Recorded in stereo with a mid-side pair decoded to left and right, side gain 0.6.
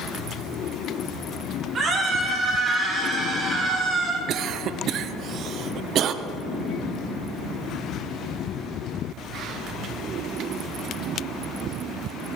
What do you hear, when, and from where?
1.8 s a scream: 40° right, 4.5 m; by 4.2 s 30° right, 7.5 m
4.3 s a cough: 50° right, 0.9 m